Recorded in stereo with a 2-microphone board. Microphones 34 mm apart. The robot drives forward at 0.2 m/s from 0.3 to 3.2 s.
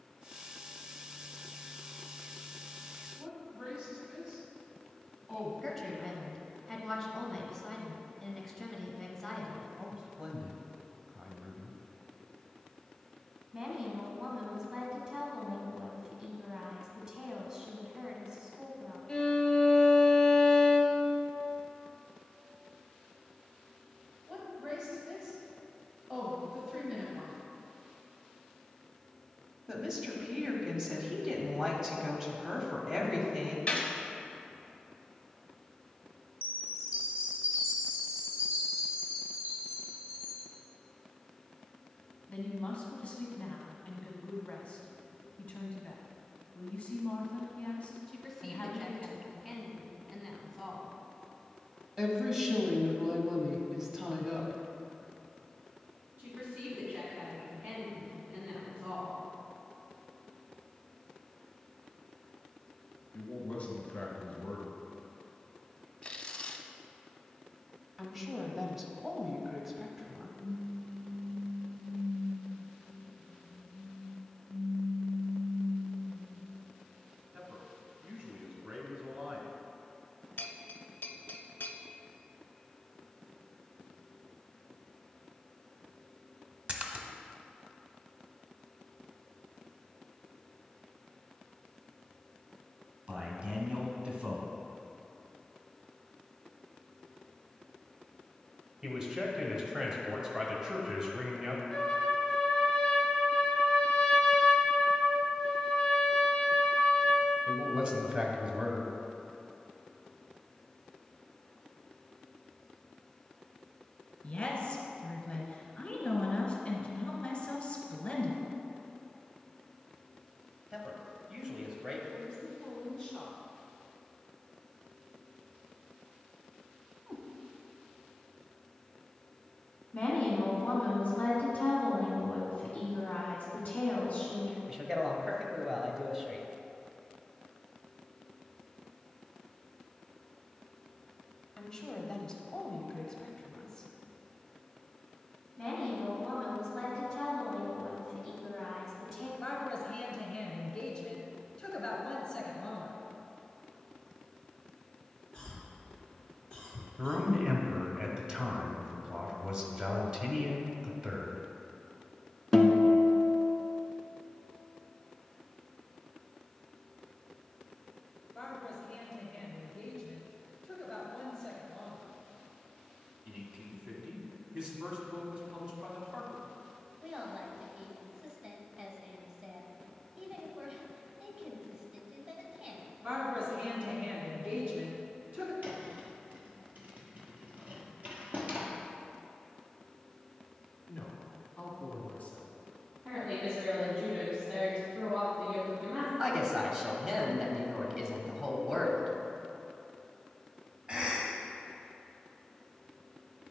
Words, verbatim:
What race is this? Oh, Gertrude Island had watched all night beside him, in an extremity of anxiety. How splendid, cried Ruby. Many an old woman was glad to tell the lame boy with eager eyes the tales she had heard as a schoolgirl. What race is this? Oh, the three-minute one. But Mister Peterkin said he didn't like to go to her for everything. Then you must go to sleep now and get a good rest. He turned to bed. Will you see Martha? He asked. She perceived that Jack had a companion, and that was all. Every shilling of my money is tied up. She perceived that Jack had a companion, and that was all. You won't listen to Captain's word. I'm sure that is all you could expect from her. Pepper, usually as brave as a lion. By Daniel Defoe. He was checked in his transports by the churches ringing out. It won't lessen the fact of his murder. Yes, Birdway, I know enough and can help myself splendidly. Pepper, usually as brave. Where's the fool in the shop? Many an old woman was glad to tell the lame boy with the eager eyes the tales she had heard. We shall get along perfectly well, I do assure you. I'm sure that is all you could expect from us. Many an old woman was glad to tell the lame boy with the eager eyes the tale. Barbara's hand-to-hand engagement took about one second longer. The Roman emperor at the time of the plot was Valentinian the Third. Barbara's hand-to-hand engagement took about one second longer. In eighteen fifty, his first book was published by the Harper. We all like to be consistent, as Anne said, even if we're inconsistent in that attempt. Barbara's hand-to-hand engagement took... No, I'll go in myself. Apparently Israel and Judah decided to throw off the yoke of Damascus. I guess I showed him that New York isn't the whole world.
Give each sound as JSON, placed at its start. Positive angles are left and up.
{"t": 3.2, "sound": "a woman speaking", "side_deg": -30, "distance_m": 1.8}
{"t": 5.6, "sound": "a woman speaking", "side_deg": 10, "distance_m": 1.0}
{"t": 9.8, "sound": "a man speaking", "side_deg": -30, "distance_m": 1.1}
{"t": 13.5, "sound": "a woman speaking", "side_deg": -35, "distance_m": 1.3}
{"t": 19.1, "sound": "a violin", "side_deg": 20, "distance_m": 0.8}
{"t": 24.3, "sound": "a woman speaking", "side_deg": -30, "distance_m": 1.6}
{"t": 29.7, "sound": "a woman speaking", "side_deg": -20, "distance_m": 1.2}
{"t": 33.7, "sound": "a gunshot", "side_deg": 35, "distance_m": 1.2}
{"t": 36.4, "sound": "a chime", "side_deg": -85, "distance_m": 2.5}
{"t": 42.3, "sound": "a woman speaking", "side_deg": 35, "distance_m": 1.4}
{"t": 48.1, "sound": "a woman speaking", "side_deg": -5, "distance_m": 0.9}
{"t": 52.0, "sound": "a woman speaking", "side_deg": -20, "distance_m": 1.3}
{"t": 56.2, "sound": "a woman speaking", "side_deg": -55, "distance_m": 1.8}
{"t": 63.1, "sound": "a man speaking", "side_deg": 40, "distance_m": 1.2}
{"t": 66.0, "sound": "tearing paper", "side_deg": 30, "distance_m": 0.6}
{"t": 68.0, "sound": "a woman speaking", "side_deg": -10, "distance_m": 0.9}
{"t": 70.4, "sound": "a pop", "side_deg": 20, "distance_m": 0.7}
{"t": 77.3, "sound": "a man speaking", "side_deg": -45, "distance_m": 1.8}
{"t": 80.4, "sound": "a bell", "side_deg": 85, "distance_m": 0.6}
{"t": 86.7, "sound": "a splash", "side_deg": -40, "distance_m": 0.7}
{"t": 93.1, "sound": "a man speaking", "side_deg": -45, "distance_m": 1.5}
{"t": 98.8, "sound": "a man speaking", "side_deg": -20, "distance_m": 1.1}
{"t": 101.7, "sound": "a trumpet", "side_deg": 10, "distance_m": 1.3}
{"t": 107.5, "sound": "a man speaking", "side_deg": -40, "distance_m": 1.1}
{"t": 114.2, "sound": "a woman speaking", "side_deg": 35, "distance_m": 1.3}
{"t": 120.7, "sound": "a man speaking", "side_deg": -25, "distance_m": 1.2}
{"t": 122.1, "sound": "a woman speaking", "side_deg": 5, "distance_m": 2.0}
{"t": 127.1, "sound": "a cat meowing", "side_deg": -35, "distance_m": 1.0}
{"t": 129.9, "sound": "a woman speaking", "side_deg": 40, "distance_m": 1.6}
{"t": 134.7, "sound": "a man speaking", "side_deg": -20, "distance_m": 1.0}
{"t": 141.6, "sound": "a woman speaking", "side_deg": 20, "distance_m": 0.9}
{"t": 145.6, "sound": "a woman speaking", "side_deg": -5, "distance_m": 1.5}
{"t": 149.4, "sound": "a woman speaking", "side_deg": 25, "distance_m": 1.1}
{"t": 155.3, "sound": "a cough", "side_deg": 10, "distance_m": 2.0}
{"t": 157.0, "sound": "a man speaking", "side_deg": -25, "distance_m": 1.0}
{"t": 162.5, "sound": "a guitar", "side_deg": 5, "distance_m": 0.7}
{"t": 168.3, "sound": "a woman speaking", "side_deg": 15, "distance_m": 0.9}
{"t": 173.2, "sound": "a man speaking", "side_deg": -35, "distance_m": 1.4}
{"t": 177.0, "sound": "a woman speaking", "side_deg": -30, "distance_m": 1.2}
{"t": 183.0, "sound": "a woman speaking", "side_deg": -45, "distance_m": 2.0}
{"t": 185.6, "sound": "a thud", "side_deg": -55, "distance_m": 1.4}
{"t": 190.9, "sound": "a man speaking", "side_deg": 45, "distance_m": 1.6}
{"t": 193.1, "sound": "a woman speaking", "side_deg": -40, "distance_m": 2.0}
{"t": 196.2, "sound": "a woman speaking", "side_deg": -20, "distance_m": 1.1}
{"t": 200.9, "sound": "a cough", "side_deg": -35, "distance_m": 1.1}